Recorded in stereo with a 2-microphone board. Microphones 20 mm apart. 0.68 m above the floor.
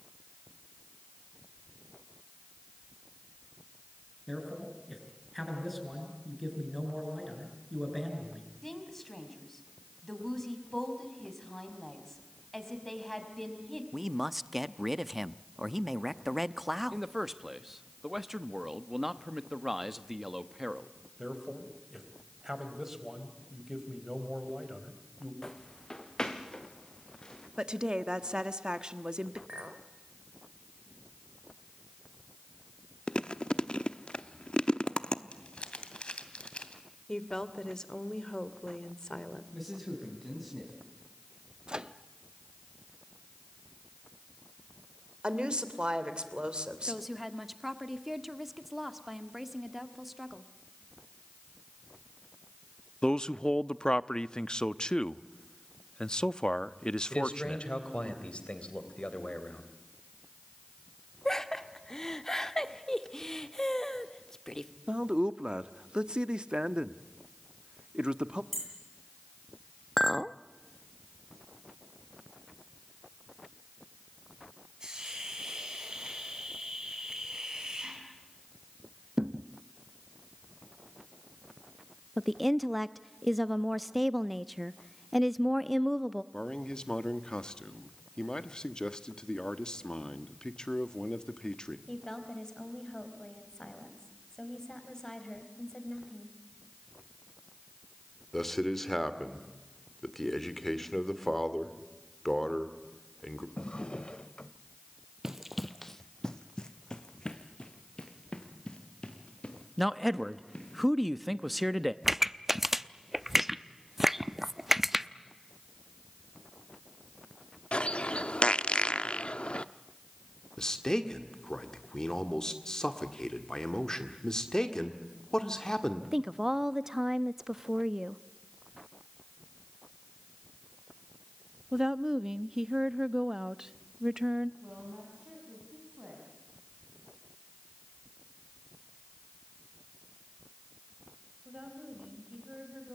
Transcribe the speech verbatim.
Therefore, if having this one, you give me no more light on it, you abandon me. Seeing the strangers, the woozy folded his hind legs as if they had been hit. We must get rid of him, or he may wreck the Red Cloud. In the first place, the Western world will not permit the rise of the Yellow Peril. Therefore, if having this one, you give me no more light on it, you... But today, that satisfaction was imp... He felt that his only hope lay in silence. Missus Hoopington sniffed. A new supply of explosives. Those who had much property feared to risk its loss by embracing a doubtful struggle. Those who hold the property think so too, and so far it is fortunate. It is strange how quiet these things look the other way around. It's pretty. Now the oop, lad. Let's see thee standing. It was the pup. But the intellect is of a more stable nature and is more immovable. Barring his modern costume, he might have suggested to the artist's mind a picture of one of the patriots. He felt that his only hope lay in silence, so he sat beside her and said nothing. Thus it has happened that the education of the father, daughter, and... Now, Edward, who do you think was here today? Mistaken, cried the Queen, almost suffocated by emotion. Mistaken? What has happened? Think of all the time that's before you. Without moving, he heard her go out, return. Well, my church is this way. Without moving, he heard her go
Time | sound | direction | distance
4.3 | a man speaking | 5° left (ahead or behind) | 7.5 m
8.6 | a woman speaking | 15° left (ahead or behind) | 4.5 m
13.9 | a man speaking | 5° right (ahead or behind) | 0.7 m
16.9 | a man speaking | 15° right (ahead or behind) | 1.0 m
21.2 | a man speaking | 15° right (ahead or behind) | 4 m
25.4 | footsteps | 25° left (ahead or behind) | 2 m
27.6 | a woman speaking | 45° right (ahead or behind) | 1.2 m
29.5 | a clink | 60° right (ahead or behind) | 2 m
33.1 | chewing | 60° left (ahead or behind) | 0.8 m
35.3 | crumpling | 65° left (ahead or behind) | 2.5 m
37.1 | a woman speaking | 35° left (ahead or behind) | 1.8 m
39.5 | a man speaking | 5° left (ahead or behind) | 4.5 m
41.7 | a microwave | 45° right (ahead or behind) | 0.8 m
45.2 | a woman speaking | 55° right (ahead or behind) | 2.5 m
46.9 | a woman speaking | 5° right (ahead or behind) | 1.7 m
53.0 | a man speaking | 45° left (ahead or behind) | 0.6 m
57.1 | a man speaking | 75° left (ahead or behind) | 3 m
61.2 | laughter | 30° left (ahead or behind) | 1.7 m
64.9 | a man speaking | 55° right (ahead or behind) | 0.8 m
68.5 | hammering | 5° left (ahead or behind) | 9 m
70.0 | a clink | 5° left (ahead or behind) | 0.6 m
74.8 | a hiss | 40° right (ahead or behind) | 7 m
79.2 | a thud | 45° right (ahead or behind) | 0.6 m
82.2 | a woman speaking | centre (ahead or behind) | 0.5 m
86.3 | a man speaking | 45° left (ahead or behind) | 1.3 m
91.9 | a woman speaking | 35° left (ahead or behind) | 4.5 m
98.3 | a man speaking | 15° left (ahead or behind) | 2 m
103.6 | a drawer | 60° left (ahead or behind) | 0.9 m
105.2 | running footsteps | 30° right (ahead or behind) | 0.7 m
109.8 | a man speaking | centre (ahead or behind) | 0.7 m
112.0 | a pop | 10° right (ahead or behind) | 0.6 m
117.7 | a bird | 70° left (ahead or behind) | 0.6 m
120.6 | a man speaking | 35° left (ahead or behind) | 1.5 m
126.1 | a woman speaking | 20° right (ahead or behind) | 0.5 m
131.7 | a woman speaking | 25° right (ahead or behind) | 0.5 m
134.6 | a woman speaking | 65° right (ahead or behind) | 5.5 m
141.4 | a woman speaking | 75° right (ahead or behind) | 4 m